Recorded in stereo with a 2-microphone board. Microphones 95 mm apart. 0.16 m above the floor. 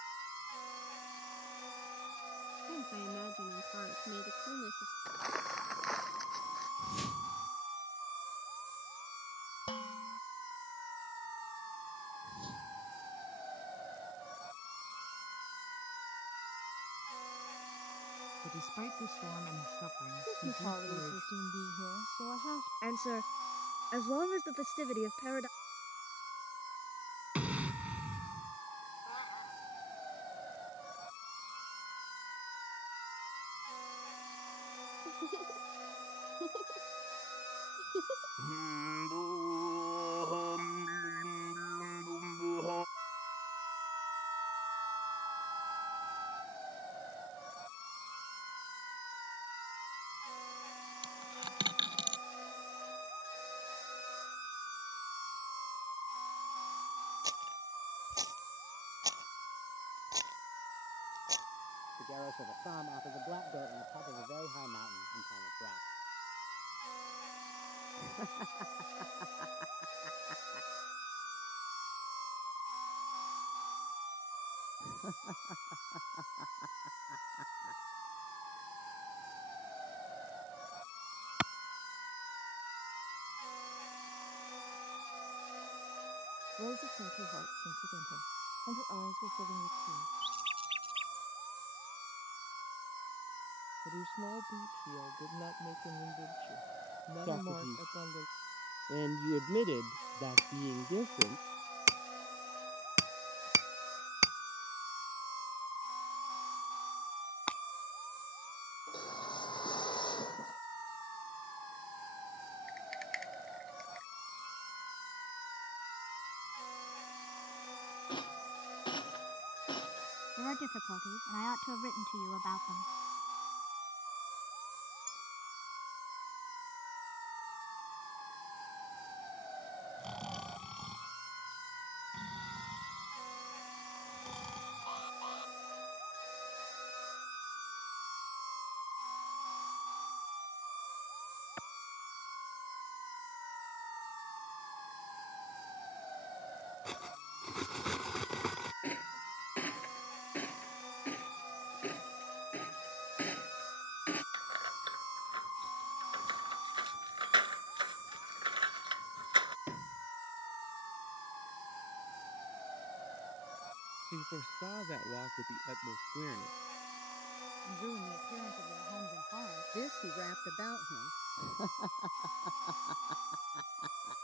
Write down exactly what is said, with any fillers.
Hence I imagine in part may the coolness of But despite the storm and the suffering, Christmas holidays will soon be here, so I have to. And sir, as long as the festivity of paradise. The Garrosh of Assam offers a black goat on the top of a very high mountain in time of drought. Rosa felt her heart sink within her, and her eyes were filling with tears. But her small boot heel did not make him indulge. Not a mark upon the... And you admitted that being different... There are difficulties, and I ought to have written to you about them. He foresaw that walk with the utmost clearness. And ruined the appearance of their homes and farms. This he wrapped about him.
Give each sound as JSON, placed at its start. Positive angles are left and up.
{"t": 2.7, "sound": "a woman speaking", "side_deg": 15}
{"t": 5.0, "sound": "crumpling", "side_deg": 0}
{"t": 6.8, "sound": "a whoosh", "side_deg": 0}
{"t": 9.7, "sound": "dishes clattering", "side_deg": 70}
{"t": 12.2, "sound": "a whoosh", "side_deg": -65}
{"t": 18.4, "sound": "a woman speaking", "side_deg": 35}
{"t": 20.3, "sound": "a woman speaking", "side_deg": 50}
{"t": 22.8, "sound": "a woman speaking", "side_deg": 5}
{"t": 27.4, "sound": "an explosion", "side_deg": -15}
{"t": 29.1, "sound": "a cat meowing", "side_deg": 65}
{"t": 35.0, "sound": "a giggle", "side_deg": -65}
{"t": 38.4, "sound": "singing", "side_deg": -15}
{"t": 43.0, "sound": "a flute", "side_deg": -40}
{"t": 51.0, "sound": "a dropped coin", "side_deg": -55}
{"t": 57.2, "sound": "a rattle", "side_deg": -40}
{"t": 62.0, "sound": "a man speaking", "side_deg": -75}
{"t": 68.0, "sound": "laughter", "side_deg": -25}
{"t": 74.8, "sound": "laughter", "side_deg": 30}
{"t": 81.4, "sound": "a clap", "side_deg": -10}
{"t": 86.6, "sound": "a woman speaking", "side_deg": -70}
{"t": 90.2, "sound": "a bird", "side_deg": -70}
{"t": 93.8, "sound": "a woman speaking", "side_deg": -75}
{"t": 97.3, "sound": "a man speaking", "side_deg": -60}
{"t": 100.4, "sound": "hammering", "side_deg": -35}
{"t": 107.5, "sound": "breaking glass", "side_deg": 15}
{"t": 108.9, "sound": "a whoosh", "side_deg": 60}
{"t": 112.7, "sound": "a rattle", "side_deg": 5}
{"t": 118.1, "sound": "a rattle", "side_deg": 55}
{"t": 120.4, "sound": "a woman speaking", "side_deg": 20}
{"t": 125.1, "sound": "a bell", "side_deg": -45}
{"t": 130.0, "sound": "snoring", "side_deg": 5}
{"t": 134.9, "sound": "an alarm", "side_deg": 65}
{"t": 141.6, "sound": "a clap", "side_deg": 25}
{"t": 146.8, "sound": "cutlery clinking", "side_deg": 5}
{"t": 148.8, "sound": "a rattle", "side_deg": 15}
{"t": 154.3, "sound": "keys jangling", "side_deg": -60}
{"t": 159.7, "sound": "a sliding door", "side_deg": -20}
{"t": 164.1, "sound": "a man speaking", "side_deg": -20}
{"t": 167.7, "sound": "a woman speaking", "side_deg": 0}
{"t": 169.7, "sound": "a woman speaking", "side_deg": 40}
{"t": 171.4, "sound": "laughter", "side_deg": 65}